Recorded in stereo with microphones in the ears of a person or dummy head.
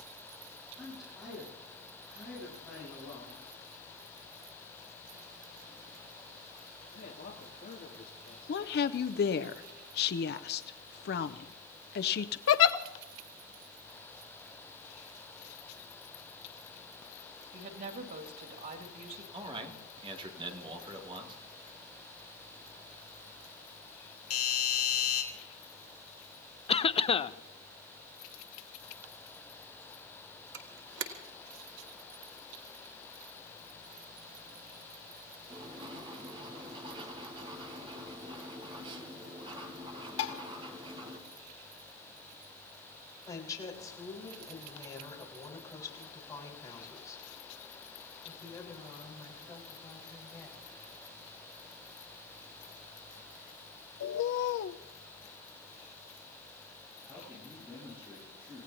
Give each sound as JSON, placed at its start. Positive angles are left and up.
{"t": 0.8, "sound": "a man speaking", "side_deg": 0, "distance_m": 10.0}
{"t": 6.9, "sound": "a man speaking", "side_deg": 45, "distance_m": 2.5}
{"t": 8.5, "sound": "a woman speaking", "side_deg": 40, "distance_m": 0.5}
{"t": 12.5, "sound": "a giggle", "side_deg": 65, "distance_m": 0.7}
{"t": 17.5, "sound": "a woman speaking", "side_deg": -50, "distance_m": 2.0}
{"t": 19.3, "sound": "a man speaking", "side_deg": -25, "distance_m": 2.5}
{"t": 24.3, "sound": "a doorbell", "side_deg": 65, "distance_m": 2.0}
{"t": 26.7, "sound": "a cough", "side_deg": 30, "distance_m": 0.6}
{"t": 30.5, "sound": "a camera shutter", "side_deg": -65, "distance_m": 1.7}
{"t": 35.5, "sound": "writing", "side_deg": -25, "distance_m": 2.5}
{"t": 40.2, "sound": "dishes clattering", "side_deg": 65, "distance_m": 2.0}
{"t": 43.2, "sound": "a woman speaking", "side_deg": 20, "distance_m": 4.5}
{"t": 48.2, "sound": "a woman speaking", "side_deg": 15, "distance_m": 4.5}
{"t": 54.0, "sound": "a bird", "side_deg": 60, "distance_m": 0.6}
{"t": 57.0, "sound": "a man speaking", "side_deg": -10, "distance_m": 9.0}